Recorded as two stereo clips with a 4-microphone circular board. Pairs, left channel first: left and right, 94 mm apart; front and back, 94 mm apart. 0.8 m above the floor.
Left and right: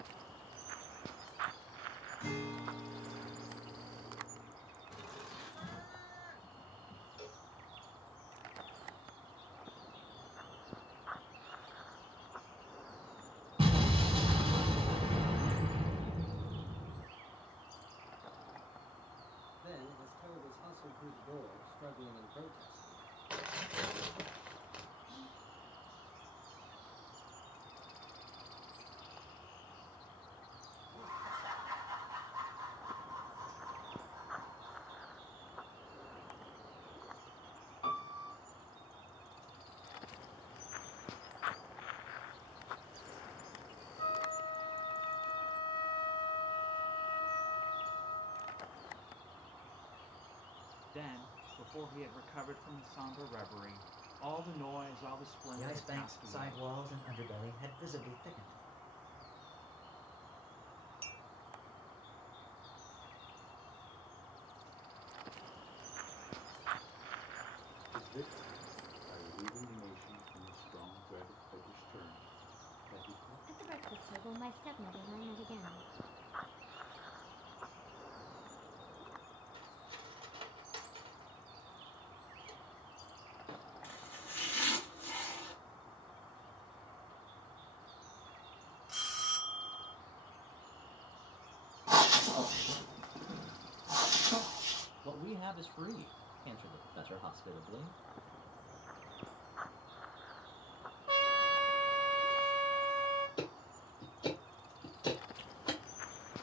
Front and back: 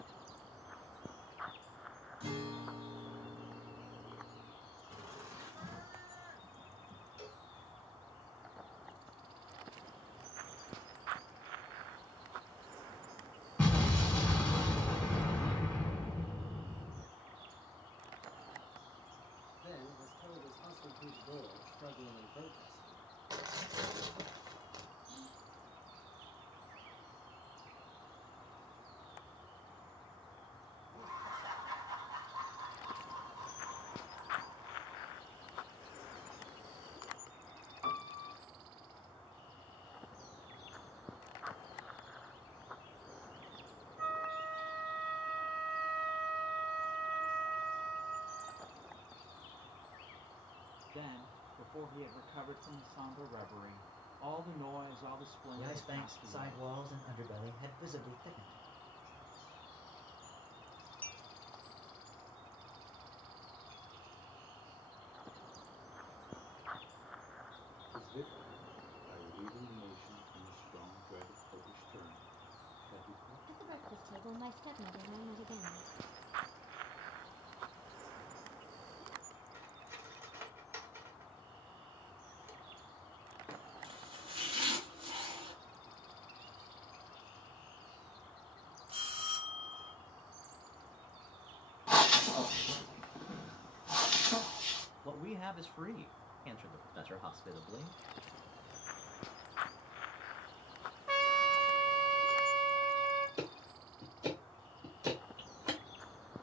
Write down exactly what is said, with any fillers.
Then, as Toad is hustled through the door, struggling and protesting. Then, before he had recovered from his somber reverie, all the noise, all the splendor... The ice bank's side walls and underbelly had visibly thickened. His victory, by relieving the nation from the strong dread of Popish turn, had become... At the breakfast table, my stepmother and I met again. What we have is free, answered the professor hospitably.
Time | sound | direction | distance
2.2 | a guitar | 155° left | 1.5 m
4.9 | laughter | straight behind | 0.9 m
7.2 | a cowbell | 120° left | 2 m
13.6 | an explosion | 75° right | 1.5 m
19.6 | a man speaking | 35° right | 0.9 m
23.3 | tearing paper | 165° right | 0.6 m
25.1 | whispering | 165° left | 1.9 m
30.9 | laughter | 140° right | 1.1 m
37.8 | a piano | 115° left | 0.8 m
44.0 | a flute | 100° left | 1.0 m
50.9 | a woman speaking | 175° right | 0.7 m
55.6 | a man speaking | 150° right | 1.1 m
61.0 | a clink | 75° right | 0.6 m
67.9 | a man speaking | 150° left | 1.6 m
73.5 | a woman speaking | 160° right | 0.5 m
79.5 | cutlery clinking | 115° right | 1.0 m
83.8 | chopping | 155° left | 1.5 m
88.9 | a bell | straight behind | 0.8 m
91.9 | breathing | 75° right | 0.8 m
95.0 | a man speaking | 100° right | 0.7 m
101.1 | a trumpet | 85° right | 1.1 m
103.4 | ticking | 130° left | 1.6 m